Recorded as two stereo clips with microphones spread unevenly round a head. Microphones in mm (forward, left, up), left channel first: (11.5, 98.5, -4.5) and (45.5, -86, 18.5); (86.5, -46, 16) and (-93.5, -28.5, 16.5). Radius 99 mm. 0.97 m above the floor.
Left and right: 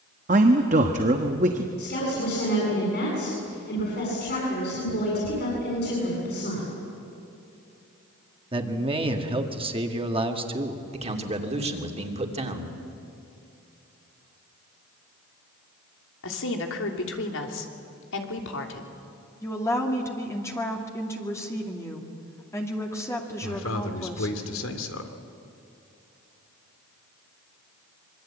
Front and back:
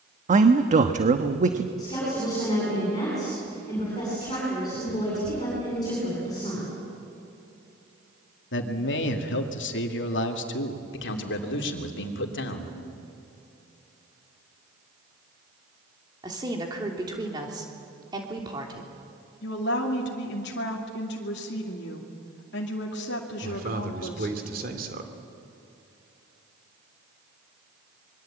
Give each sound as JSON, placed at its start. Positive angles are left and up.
{"t": 0.3, "sound": "a man speaking", "azimuth_deg": -135, "distance_m": 1.2}
{"t": 1.8, "sound": "a woman speaking", "azimuth_deg": 65, "distance_m": 8.5}
{"t": 8.5, "sound": "a man speaking", "azimuth_deg": -15, "distance_m": 2.5}
{"t": 10.9, "sound": "a man speaking", "azimuth_deg": -20, "distance_m": 3.0}
{"t": 16.2, "sound": "a woman speaking", "azimuth_deg": 105, "distance_m": 3.0}
{"t": 19.4, "sound": "a woman speaking", "azimuth_deg": 25, "distance_m": 2.5}
{"t": 23.4, "sound": "a man speaking", "azimuth_deg": 125, "distance_m": 2.5}